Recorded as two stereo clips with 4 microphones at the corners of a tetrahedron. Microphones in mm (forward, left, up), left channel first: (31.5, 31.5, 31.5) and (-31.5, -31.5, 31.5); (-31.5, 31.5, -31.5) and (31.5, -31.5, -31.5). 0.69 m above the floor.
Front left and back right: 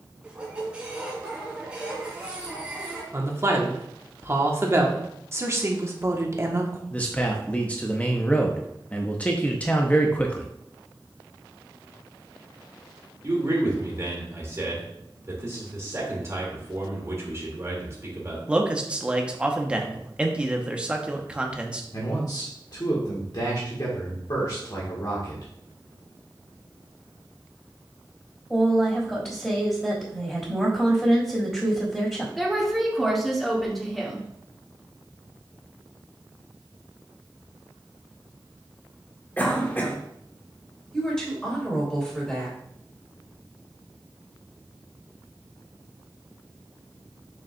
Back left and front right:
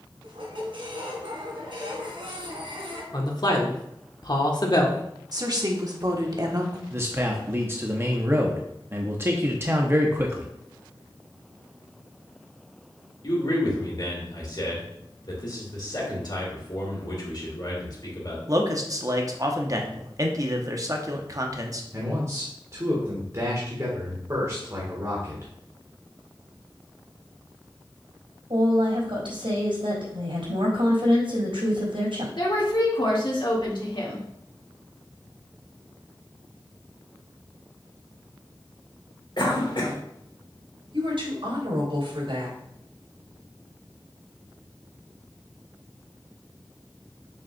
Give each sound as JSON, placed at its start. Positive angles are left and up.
{"t": 0.2, "sound": "a squeak", "azimuth_deg": -60, "distance_m": 1.8}
{"t": 3.1, "sound": "a man speaking", "azimuth_deg": 170, "distance_m": 1.2}
{"t": 5.3, "sound": "a woman speaking", "azimuth_deg": -80, "distance_m": 1.2}
{"t": 6.9, "sound": "a man speaking", "azimuth_deg": -15, "distance_m": 0.7}
{"t": 13.2, "sound": "a man speaking", "azimuth_deg": 170, "distance_m": 2.0}
{"t": 18.5, "sound": "a man speaking", "azimuth_deg": -60, "distance_m": 0.9}
{"t": 21.9, "sound": "a man speaking", "azimuth_deg": 10, "distance_m": 1.6}
{"t": 28.5, "sound": "a woman speaking", "azimuth_deg": -35, "distance_m": 4.0}
{"t": 32.4, "sound": "a woman speaking", "azimuth_deg": 135, "distance_m": 1.9}
{"t": 39.4, "sound": "a cough", "azimuth_deg": 115, "distance_m": 1.8}
{"t": 40.9, "sound": "a woman speaking", "azimuth_deg": -35, "distance_m": 3.5}